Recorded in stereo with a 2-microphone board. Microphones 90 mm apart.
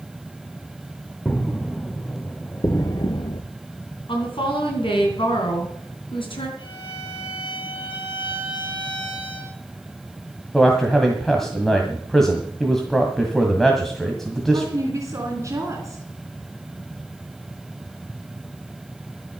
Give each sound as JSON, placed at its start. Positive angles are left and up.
{"t": 1.2, "sound": "footsteps", "side_deg": 10, "distance_m": 3.5}
{"t": 4.1, "sound": "a woman speaking", "side_deg": 70, "distance_m": 4.5}
{"t": 6.6, "sound": "a violin", "side_deg": 65, "distance_m": 5.5}
{"t": 10.5, "sound": "a man speaking", "side_deg": 5, "distance_m": 1.9}
{"t": 14.5, "sound": "a woman speaking", "side_deg": -35, "distance_m": 3.5}